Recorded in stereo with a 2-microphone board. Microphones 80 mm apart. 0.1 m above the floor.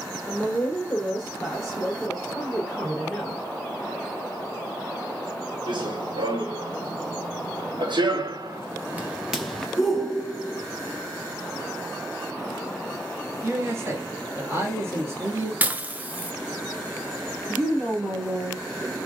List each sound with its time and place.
0.3 s a woman speaking: centre (ahead or behind), 1.7 m
5.7 s running footsteps: 80° right, 2.0 m; by 9.7 s 10° left (ahead or behind), 0.8 m
9.8 s a shout: centre (ahead or behind), 1.2 m
13.4 s a man speaking: 35° right (ahead or behind), 1.8 m
15.6 s dishes clattering: 20° right (ahead or behind), 0.8 m
17.5 s a woman speaking: 10° right (ahead or behind), 2.5 m